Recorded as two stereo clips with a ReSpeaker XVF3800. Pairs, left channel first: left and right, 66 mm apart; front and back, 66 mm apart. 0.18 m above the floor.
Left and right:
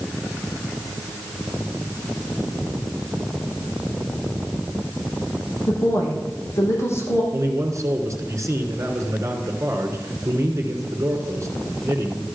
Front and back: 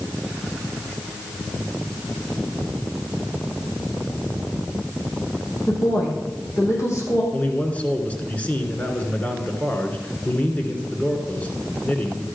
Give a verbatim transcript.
The boy, the little squaw. Only one soul was to be seen, and that was Madame Defarge, who leaned against the doorpost, knitting.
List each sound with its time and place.
5.7 s a woman speaking: 40° left, 7.5 m
7.3 s a man speaking: 65° right, 2.5 m